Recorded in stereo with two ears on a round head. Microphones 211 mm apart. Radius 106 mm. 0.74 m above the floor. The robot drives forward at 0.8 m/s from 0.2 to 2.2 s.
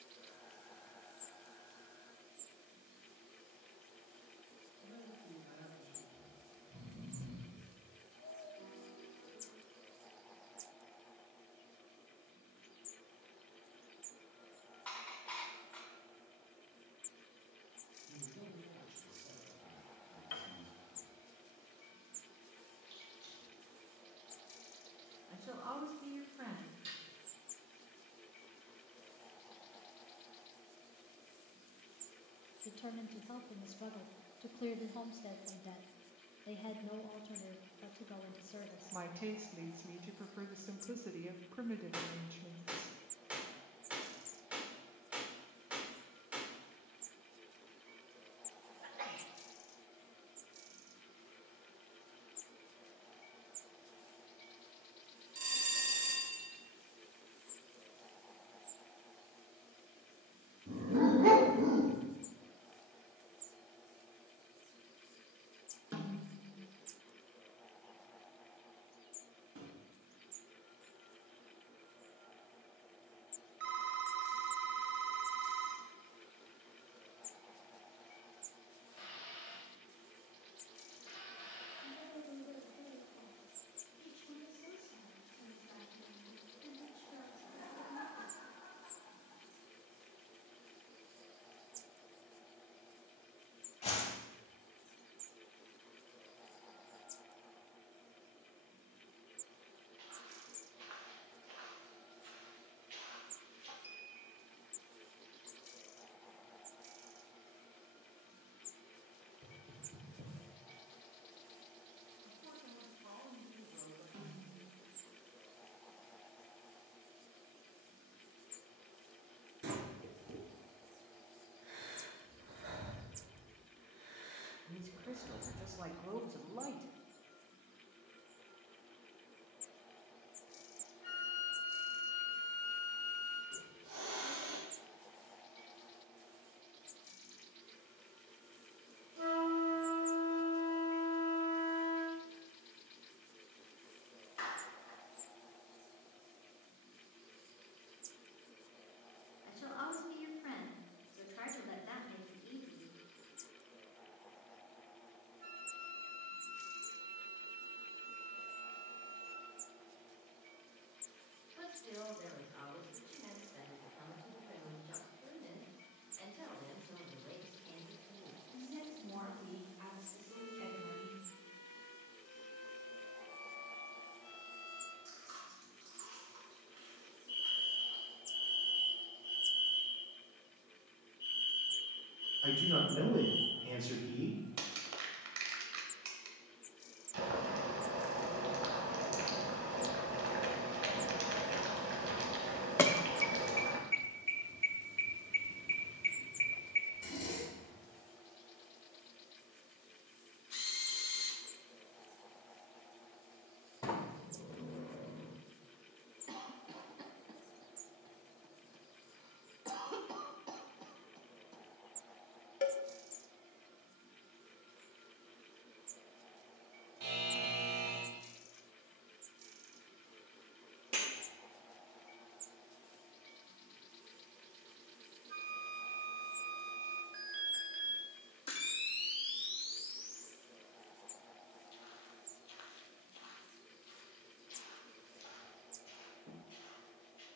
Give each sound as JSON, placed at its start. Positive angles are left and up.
{"t": 4.8, "sound": "a man speaking", "side_deg": -50, "distance_m": 3.5}
{"t": 6.1, "sound": "snoring", "side_deg": -55, "distance_m": 2.5}
{"t": 8.6, "sound": "a piano", "side_deg": -35, "distance_m": 1.0}
{"t": 14.9, "sound": "dishes clattering", "side_deg": 5, "distance_m": 1.4}
{"t": 18.1, "sound": "a man speaking", "side_deg": -40, "distance_m": 3.0}
{"t": 20.3, "sound": "a piano", "side_deg": 70, "distance_m": 0.9}
{"t": 22.9, "sound": "crushing", "side_deg": -70, "distance_m": 3.0}
{"t": 25.3, "sound": "a woman speaking", "side_deg": -15, "distance_m": 1.3}
{"t": 26.9, "sound": "a snare drum", "side_deg": -50, "distance_m": 4.0}
{"t": 32.6, "sound": "a woman speaking", "side_deg": 25, "distance_m": 0.5}
{"t": 38.9, "sound": "a woman speaking", "side_deg": -10, "distance_m": 0.5}
{"t": 41.9, "sound": "a gunshot", "side_deg": -5, "distance_m": 1.0}
{"t": 48.8, "sound": "a sneeze", "side_deg": -35, "distance_m": 0.7}
{"t": 55.4, "sound": "a bell", "side_deg": -35, "distance_m": 1.2}
{"t": 60.7, "sound": "a dog barking", "side_deg": -40, "distance_m": 2.0}
{"t": 65.9, "sound": "a snare drum", "side_deg": -10, "distance_m": 1.5}
{"t": 69.5, "sound": "a thud", "side_deg": -60, "distance_m": 3.5}
{"t": 73.6, "sound": "a phone ringing", "side_deg": -50, "distance_m": 0.8}
{"t": 78.9, "sound": "dishes clattering", "side_deg": 25, "distance_m": 2.5}
{"t": 81.8, "sound": "a woman speaking", "side_deg": 20, "distance_m": 3.5}
{"t": 87.3, "sound": "laughter", "side_deg": 20, "distance_m": 1.5}
{"t": 93.8, "sound": "a whoosh", "side_deg": 25, "distance_m": 0.8}
{"t": 100.0, "sound": "footsteps", "side_deg": -75, "distance_m": 3.0}
{"t": 103.8, "sound": "a clink", "side_deg": -10, "distance_m": 0.5}
{"t": 109.4, "sound": "knocking", "side_deg": -35, "distance_m": 1.5}
{"t": 112.2, "sound": "a woman speaking", "side_deg": -45, "distance_m": 1.4}
{"t": 114.1, "sound": "a snare drum", "side_deg": -40, "distance_m": 3.5}
{"t": 119.6, "sound": "breathing", "side_deg": -50, "distance_m": 1.9}
{"t": 124.7, "sound": "a man speaking", "side_deg": -10, "distance_m": 0.8}
{"t": 131.0, "sound": "a flute", "side_deg": 30, "distance_m": 4.0}
{"t": 133.5, "sound": "a hiss", "side_deg": -70, "distance_m": 3.0}
{"t": 139.2, "sound": "a flute", "side_deg": -55, "distance_m": 2.0}
{"t": 144.4, "sound": "a clap", "side_deg": 50, "distance_m": 3.0}
{"t": 149.4, "sound": "a woman speaking", "side_deg": 65, "distance_m": 1.5}
{"t": 155.4, "sound": "a flute", "side_deg": -40, "distance_m": 1.8}
{"t": 161.6, "sound": "a woman speaking", "side_deg": -10, "distance_m": 3.0}
{"t": 168.5, "sound": "a woman speaking", "side_deg": -30, "distance_m": 2.0}
{"t": 170.3, "sound": "a violin", "side_deg": 75, "distance_m": 1.4}
{"t": 175.1, "sound": "chewing", "side_deg": -70, "distance_m": 2.5}
{"t": 177.3, "sound": "a fire alarm", "side_deg": 20, "distance_m": 2.5}
{"t": 182.4, "sound": "a man speaking", "side_deg": -20, "distance_m": 3.5}
{"t": 184.6, "sound": "crushing", "side_deg": -80, "distance_m": 1.3}
{"t": 187.1, "sound": "boiling", "side_deg": -45, "distance_m": 1.4}
{"t": 192.8, "sound": "an alarm", "side_deg": 10, "distance_m": 0.5}
{"t": 196.9, "sound": "a zipper", "side_deg": 35, "distance_m": 2.0}
{"t": 200.5, "sound": "a drill", "side_deg": 50, "distance_m": 1.3}
{"t": 203.8, "sound": "a sliding door", "side_deg": 15, "distance_m": 1.1}
{"t": 206.3, "sound": "a cough", "side_deg": -20, "distance_m": 0.5}
{"t": 212.6, "sound": "a cowbell", "side_deg": 35, "distance_m": 0.7}
{"t": 217.0, "sound": "a buzzer", "side_deg": -80, "distance_m": 1.6}
{"t": 220.9, "sound": "breaking glass", "side_deg": -25, "distance_m": 4.0}
{"t": 225.3, "sound": "a flute", "side_deg": -40, "distance_m": 0.6}
{"t": 227.1, "sound": "an alarm", "side_deg": -60, "distance_m": 2.0}
{"t": 228.5, "sound": "a camera shutter", "side_deg": 25, "distance_m": 0.9}
{"t": 231.7, "sound": "footsteps", "side_deg": 45, "distance_m": 1.2}
{"t": 236.3, "sound": "footsteps", "side_deg": -30, "distance_m": 3.5}